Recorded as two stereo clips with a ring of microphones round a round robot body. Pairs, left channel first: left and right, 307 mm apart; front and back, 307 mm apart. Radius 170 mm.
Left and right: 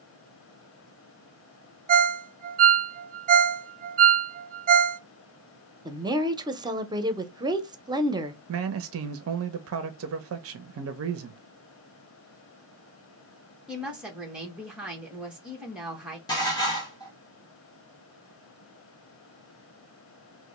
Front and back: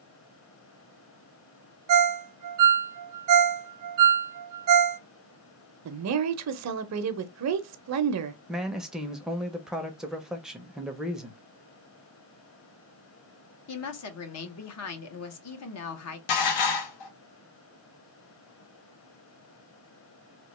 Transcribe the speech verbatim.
The marriage was celebrated with great splendor. Man esteems only the products of reflection and of reason. He must have remained behind and was even now hiding.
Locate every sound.
1.9 s a ringtone: 155° right, 0.6 m
5.8 s a woman speaking: 165° right, 0.7 m
8.5 s a man speaking: 95° right, 0.6 m
13.7 s a woman speaking: 5° right, 0.8 m
16.3 s dishes clattering: 10° left, 0.7 m